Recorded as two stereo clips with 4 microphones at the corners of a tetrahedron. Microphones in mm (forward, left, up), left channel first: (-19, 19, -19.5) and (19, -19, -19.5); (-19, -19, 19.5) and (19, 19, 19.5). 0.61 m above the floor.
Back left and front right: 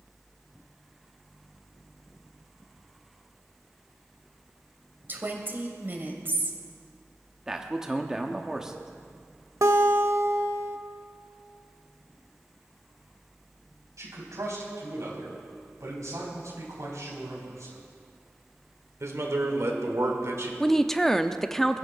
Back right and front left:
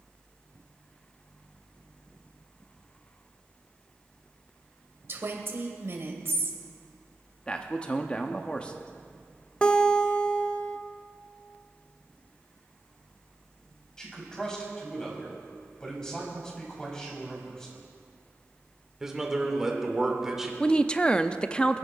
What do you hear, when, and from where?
5.1 s a woman speaking: 5° left, 2.5 m
7.5 s a man speaking: 110° right, 1.1 m
9.6 s a guitar: 65° right, 1.0 m
14.0 s a man speaking: 60° right, 4.5 m
19.0 s a man speaking: 35° right, 2.5 m
20.6 s a woman speaking: 160° right, 0.5 m